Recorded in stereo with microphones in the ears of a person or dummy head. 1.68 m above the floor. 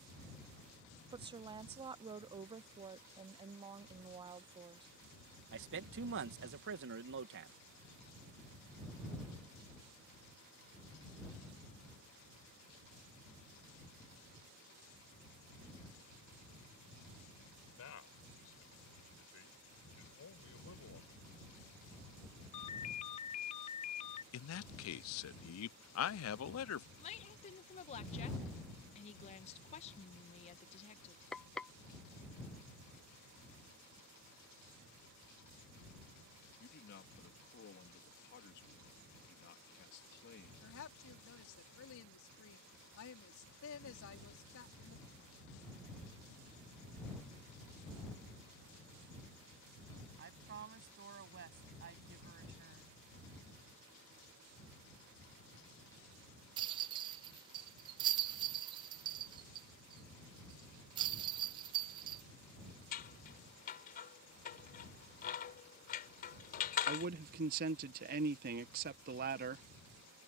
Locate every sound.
1.1 s a woman speaking: 25° right (ahead or behind)
5.5 s a man speaking: 65° right (ahead or behind)
17.8 s a man speaking: 75° left (ahead or behind)
22.5 s a ringtone: 35° left (ahead or behind)
24.3 s a man speaking: 80° left
27.0 s a woman speaking: 35° left (ahead or behind)
31.3 s frying: 5° left (ahead or behind)
36.6 s a man speaking: 55° left (ahead or behind)
40.6 s a woman speaking: 75° left (ahead or behind)
50.2 s a woman speaking: 55° right (ahead or behind)
56.6 s a rattle: 25° right (ahead or behind)
62.9 s scissors: 45° left (ahead or behind)
66.9 s a man speaking: 50° right (ahead or behind)